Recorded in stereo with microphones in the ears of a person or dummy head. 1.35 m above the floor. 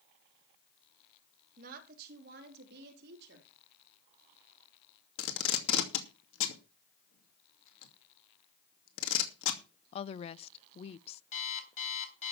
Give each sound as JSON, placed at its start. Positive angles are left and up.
{"t": 1.6, "sound": "a woman speaking", "side_deg": -50, "distance_m": 3.0}
{"t": 5.2, "sound": "tape being pulled", "side_deg": 80, "distance_m": 2.5}
{"t": 9.9, "sound": "a woman speaking", "side_deg": 35, "distance_m": 0.5}
{"t": 11.3, "sound": "an alarm clock", "side_deg": 40, "distance_m": 4.0}